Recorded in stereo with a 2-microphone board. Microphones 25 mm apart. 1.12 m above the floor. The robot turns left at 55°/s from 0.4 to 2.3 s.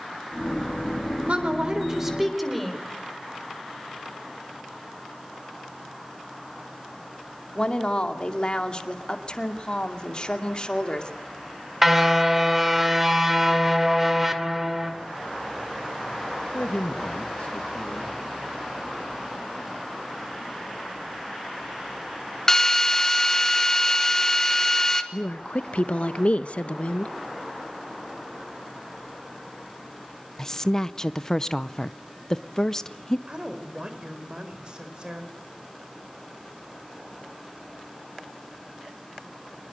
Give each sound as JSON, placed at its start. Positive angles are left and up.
{"t": 1.3, "sound": "a woman speaking", "azimuth_deg": -125, "distance_m": 4.5}
{"t": 7.5, "sound": "a woman speaking", "side_deg": 35, "distance_m": 2.5}
{"t": 11.8, "sound": "a car horn", "side_deg": -10, "distance_m": 2.0}
{"t": 16.5, "sound": "a man speaking", "side_deg": 55, "distance_m": 1.8}
{"t": 22.5, "sound": "a drill", "side_deg": 20, "distance_m": 1.6}
{"t": 25.1, "sound": "a woman speaking", "side_deg": 55, "distance_m": 0.8}
{"t": 30.4, "sound": "a woman speaking", "side_deg": 20, "distance_m": 0.6}
{"t": 33.3, "sound": "a woman speaking", "side_deg": -35, "distance_m": 4.0}